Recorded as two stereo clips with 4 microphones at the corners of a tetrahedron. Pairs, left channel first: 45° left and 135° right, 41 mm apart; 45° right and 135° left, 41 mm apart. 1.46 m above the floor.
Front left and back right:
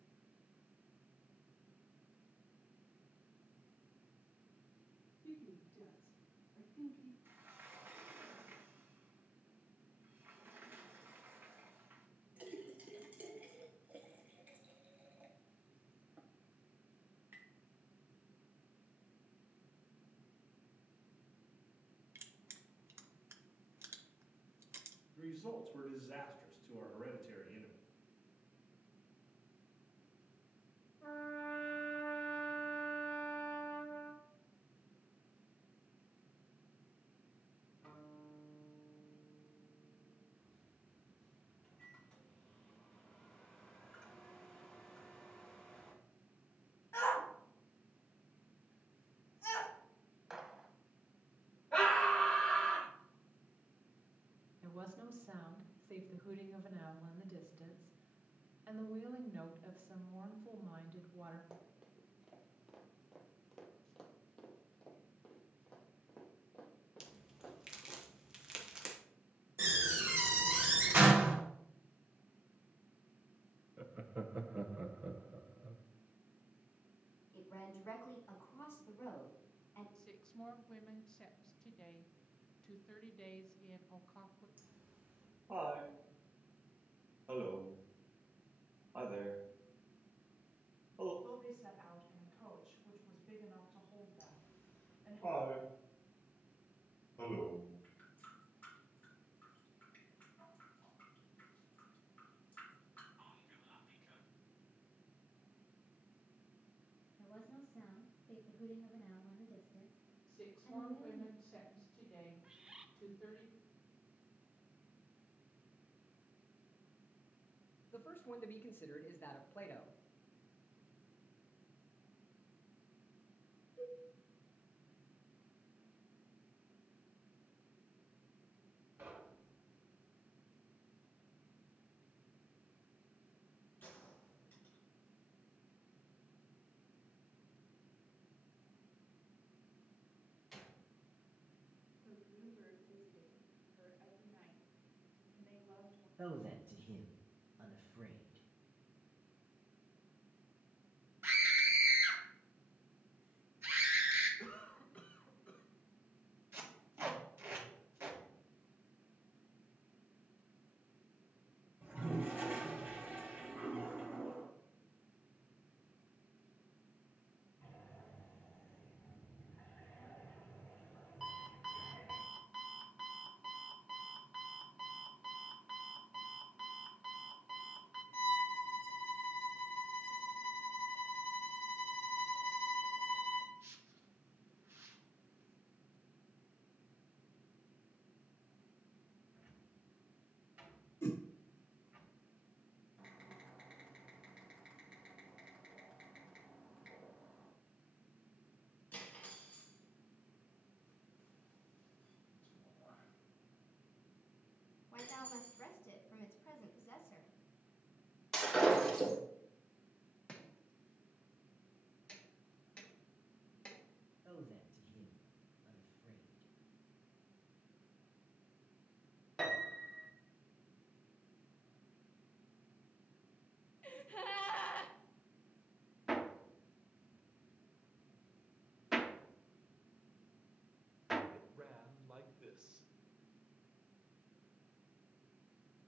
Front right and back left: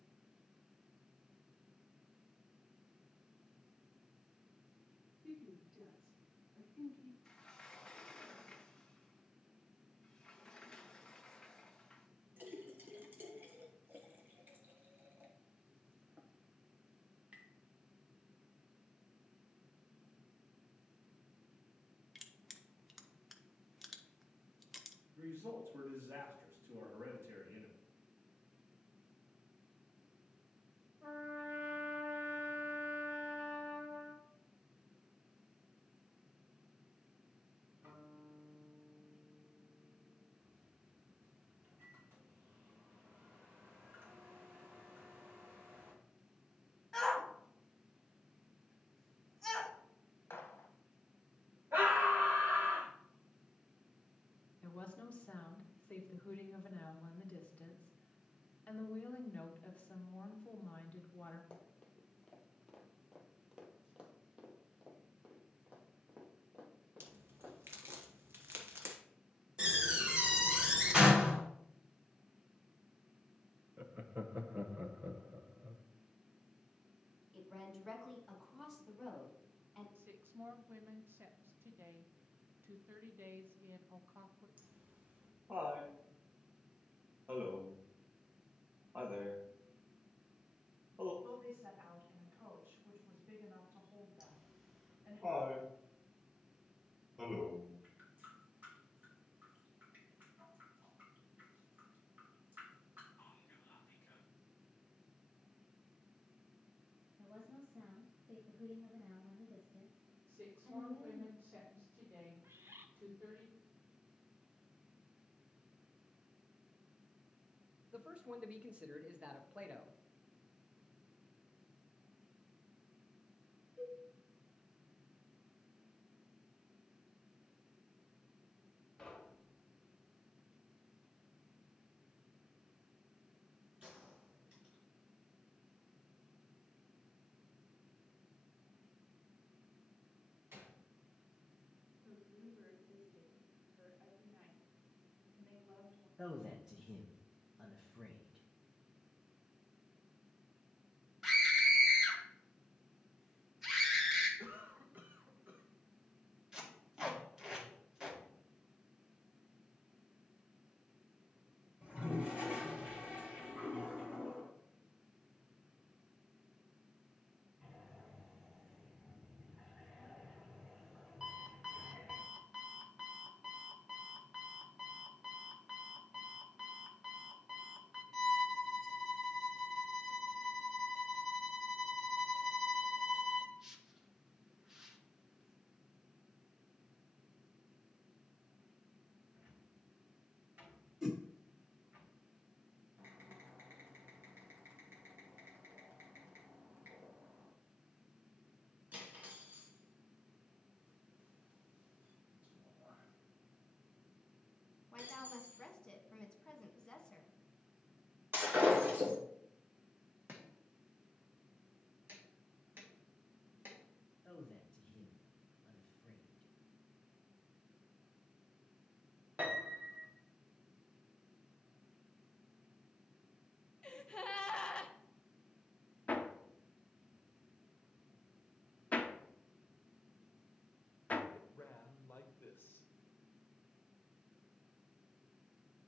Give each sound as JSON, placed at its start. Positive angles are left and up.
{"t": 5.2, "sound": "a woman speaking", "azimuth_deg": 60, "distance_m": 4.0}
{"t": 7.2, "sound": "a sliding door", "azimuth_deg": -115, "distance_m": 0.7}
{"t": 12.4, "sound": "a splash", "azimuth_deg": 175, "distance_m": 1.1}
{"t": 17.3, "sound": "tapping", "azimuth_deg": -165, "distance_m": 1.5}
{"t": 22.1, "sound": "crushing", "azimuth_deg": -130, "distance_m": 0.7}
{"t": 25.2, "sound": "a man speaking", "azimuth_deg": 140, "distance_m": 2.5}
{"t": 31.0, "sound": "a trumpet", "azimuth_deg": 95, "distance_m": 4.5}
{"t": 37.8, "sound": "a guitar", "azimuth_deg": 115, "distance_m": 3.5}
{"t": 40.4, "sound": "a microwave", "azimuth_deg": 115, "distance_m": 3.0}
{"t": 46.9, "sound": "a shout", "azimuth_deg": 40, "distance_m": 1.5}
{"t": 50.3, "sound": "a gunshot", "azimuth_deg": -60, "distance_m": 1.0}
{"t": 51.7, "sound": "a scream", "azimuth_deg": 115, "distance_m": 3.5}
{"t": 54.6, "sound": "a woman speaking", "azimuth_deg": -100, "distance_m": 1.3}
{"t": 61.5, "sound": "running footsteps", "azimuth_deg": -95, "distance_m": 1.8}
{"t": 67.0, "sound": "a crack", "azimuth_deg": 150, "distance_m": 1.1}
{"t": 69.6, "sound": "a door slam", "azimuth_deg": -155, "distance_m": 3.0}
{"t": 73.8, "sound": "laughter", "azimuth_deg": 175, "distance_m": 0.8}
{"t": 77.3, "sound": "a woman speaking", "azimuth_deg": 60, "distance_m": 3.0}
{"t": 80.0, "sound": "a woman speaking", "azimuth_deg": 115, "distance_m": 0.8}
{"t": 84.6, "sound": "laughter", "azimuth_deg": -175, "distance_m": 1.5}
{"t": 91.2, "sound": "a woman speaking", "azimuth_deg": 155, "distance_m": 3.0}
{"t": 94.2, "sound": "laughter", "azimuth_deg": 60, "distance_m": 4.5}
{"t": 97.8, "sound": "a running tap", "azimuth_deg": 95, "distance_m": 3.0}
{"t": 103.2, "sound": "whispering", "azimuth_deg": -75, "distance_m": 0.7}
{"t": 107.2, "sound": "a woman speaking", "azimuth_deg": 95, "distance_m": 1.0}
{"t": 110.3, "sound": "a woman speaking", "azimuth_deg": 115, "distance_m": 4.0}
{"t": 112.4, "sound": "a bird", "azimuth_deg": 155, "distance_m": 0.6}
{"t": 117.9, "sound": "a man speaking", "azimuth_deg": 75, "distance_m": 0.8}
{"t": 123.8, "sound": "a cowbell", "azimuth_deg": 80, "distance_m": 4.5}
{"t": 129.0, "sound": "knocking", "azimuth_deg": -115, "distance_m": 1.4}
{"t": 133.8, "sound": "a gunshot", "azimuth_deg": 80, "distance_m": 4.5}
{"t": 140.5, "sound": "a gunshot", "azimuth_deg": 130, "distance_m": 1.4}
{"t": 142.0, "sound": "a woman speaking", "azimuth_deg": -170, "distance_m": 3.0}
{"t": 146.2, "sound": "a man speaking", "azimuth_deg": -145, "distance_m": 1.0}
{"t": 151.2, "sound": "a scream", "azimuth_deg": -140, "distance_m": 2.5}
{"t": 154.4, "sound": "a cough", "azimuth_deg": 100, "distance_m": 1.2}
{"t": 156.5, "sound": "tape being pulled", "azimuth_deg": -150, "distance_m": 2.0}
{"t": 161.8, "sound": "a toilet flushing", "azimuth_deg": -170, "distance_m": 4.0}
{"t": 167.6, "sound": "breathing", "azimuth_deg": 60, "distance_m": 4.0}
{"t": 171.2, "sound": "an alarm clock", "azimuth_deg": 160, "distance_m": 0.9}
{"t": 178.1, "sound": "a violin", "azimuth_deg": 50, "distance_m": 1.1}
{"t": 183.6, "sound": "a whoosh", "azimuth_deg": -145, "distance_m": 1.0}
{"t": 189.3, "sound": "a cupboard door", "azimuth_deg": 180, "distance_m": 3.5}
{"t": 191.0, "sound": "a whoosh", "azimuth_deg": 60, "distance_m": 1.1}
{"t": 193.0, "sound": "typing on a keyboard", "azimuth_deg": 160, "distance_m": 2.0}
{"t": 198.9, "sound": "cutlery clinking", "azimuth_deg": 90, "distance_m": 1.7}
{"t": 204.9, "sound": "a woman speaking", "azimuth_deg": 25, "distance_m": 1.3}
{"t": 208.3, "sound": "breaking glass", "azimuth_deg": 120, "distance_m": 3.0}
{"t": 210.3, "sound": "chopping", "azimuth_deg": 105, "distance_m": 1.7}
{"t": 214.2, "sound": "a man speaking", "azimuth_deg": -110, "distance_m": 1.8}
{"t": 219.4, "sound": "a piano", "azimuth_deg": 120, "distance_m": 1.8}
{"t": 223.8, "sound": "a gasp", "azimuth_deg": 20, "distance_m": 0.6}
{"t": 226.1, "sound": "hammering", "azimuth_deg": -60, "distance_m": 0.8}
{"t": 231.3, "sound": "a man speaking", "azimuth_deg": -75, "distance_m": 1.0}